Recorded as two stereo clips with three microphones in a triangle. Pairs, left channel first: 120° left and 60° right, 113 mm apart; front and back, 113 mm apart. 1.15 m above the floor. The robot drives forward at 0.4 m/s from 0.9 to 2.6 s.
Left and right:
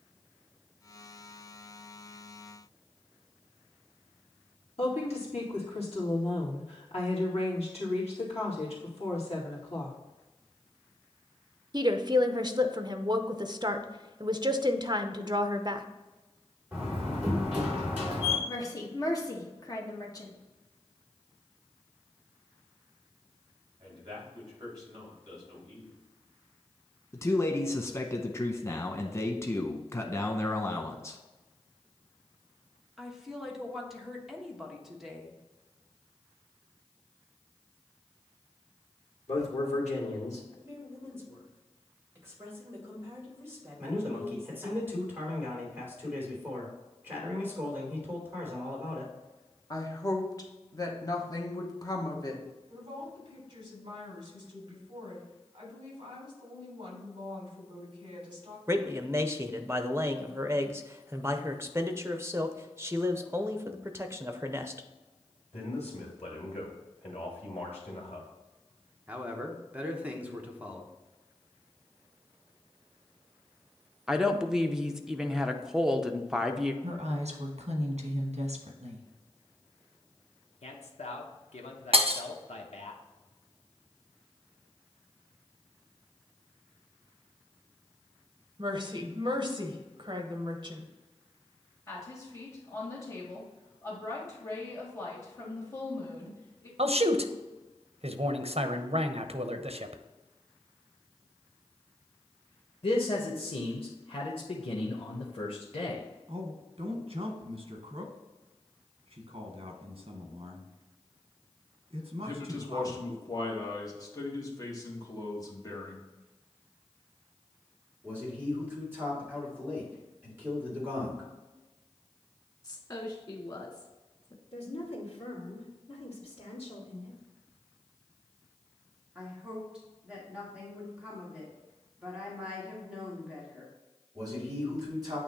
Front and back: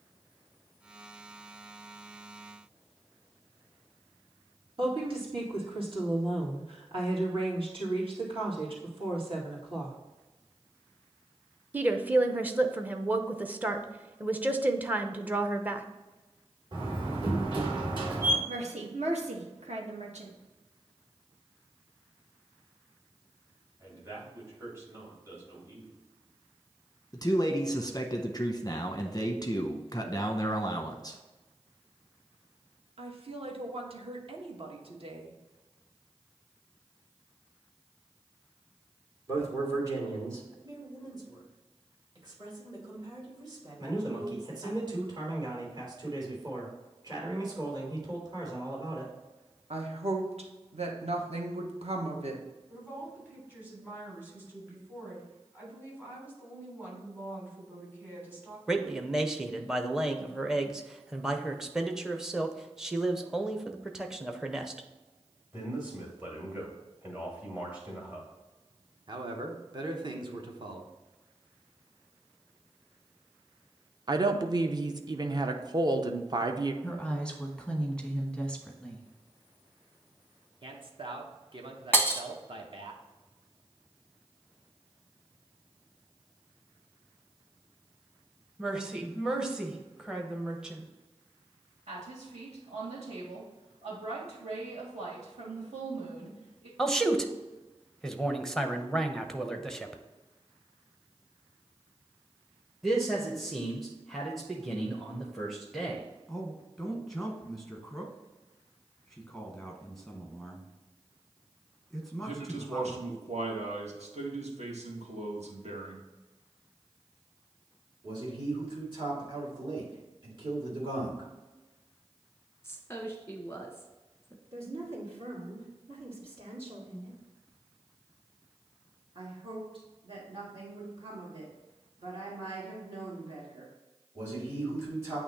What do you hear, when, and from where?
4.8 s a woman speaking: 145° left, 2 m
11.7 s a woman speaking: 110° right, 0.6 m
16.7 s a door slam: 135° right, 3 m
18.5 s a woman speaking: straight behind, 1.4 m
23.8 s a man speaking: 115° right, 3.5 m
27.1 s a man speaking: 55° left, 0.7 m
33.0 s a woman speaking: 150° right, 1.2 m
39.3 s a man speaking: 120° left, 2 m
40.6 s a woman speaking: 130° right, 2.5 m
43.8 s a man speaking: 130° right, 3.5 m
49.7 s a woman speaking: 175° left, 1.2 m
52.7 s a woman speaking: 105° right, 3 m
58.7 s a man speaking: 100° right, 0.6 m
65.5 s a man speaking: 105° left, 2 m
69.1 s a man speaking: 135° right, 1.0 m
74.1 s a woman speaking: 145° right, 0.6 m
76.8 s a woman speaking: 80° right, 1.0 m
80.6 s a man speaking: 135° left, 0.9 m
81.9 s breaking glass: 65° right, 0.6 m
88.6 s a woman speaking: 100° right, 1.0 m
91.9 s a woman speaking: 175° right, 2.5 m
96.8 s a man speaking: 85° right, 0.6 m
102.8 s a man speaking: 90° left, 0.8 m
106.3 s a man speaking: 90° right, 1.3 m
112.2 s a man speaking: straight behind, 1.6 m
118.0 s a man speaking: 135° right, 2 m
122.6 s a woman speaking: 70° left, 1.1 m
124.5 s a woman speaking: 150° left, 2 m
129.2 s a woman speaking: 140° right, 1.7 m
134.2 s a man speaking: 115° right, 3 m